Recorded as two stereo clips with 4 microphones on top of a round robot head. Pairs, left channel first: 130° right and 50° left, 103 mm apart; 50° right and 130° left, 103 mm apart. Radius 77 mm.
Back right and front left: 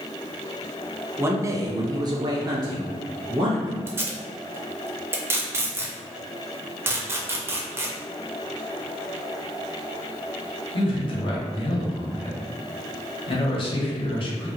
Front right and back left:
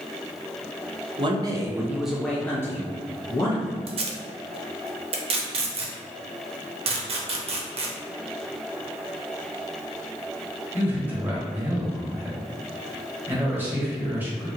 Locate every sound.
1.2 s a man speaking: 115° left, 0.6 m; by 3.8 s 10° right, 1.1 m
3.9 s tape being pulled: 115° left, 0.7 m
10.7 s a man speaking: 160° right, 1.1 m